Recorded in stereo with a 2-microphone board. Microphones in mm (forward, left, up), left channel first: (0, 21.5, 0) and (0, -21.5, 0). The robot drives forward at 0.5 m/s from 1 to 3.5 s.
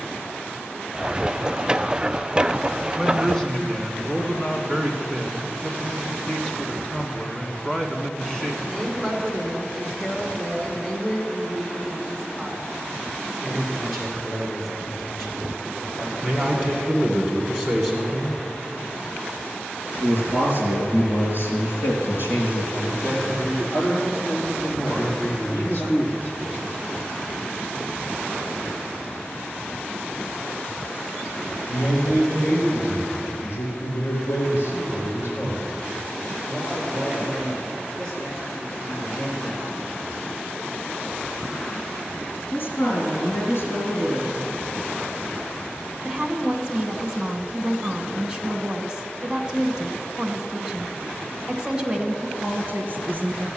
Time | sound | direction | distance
3.0 | a man speaking | 15° left (ahead or behind) | 1.4 m
8.6 | a woman speaking | 5° left (ahead or behind) | 1.8 m
13.4 | a man speaking | centre (ahead or behind) | 3 m
16.2 | a man speaking | 5° right (ahead or behind) | 1.5 m
20.0 | a man speaking | 60° left (ahead or behind) | 5 m
22.7 | a man speaking | 35° left (ahead or behind) | 4.5 m
24.9 | a man speaking | 30° left (ahead or behind) | 3 m
31.7 | a man speaking | 50° left (ahead or behind) | 4 m
36.5 | a man speaking | 10° left (ahead or behind) | 2.5 m
42.5 | a woman speaking | 60° left (ahead or behind) | 3.5 m
46.0 | a woman speaking | 15° right (ahead or behind) | 1.1 m
52.4 | a woman speaking | 35° right (ahead or behind) | 2.5 m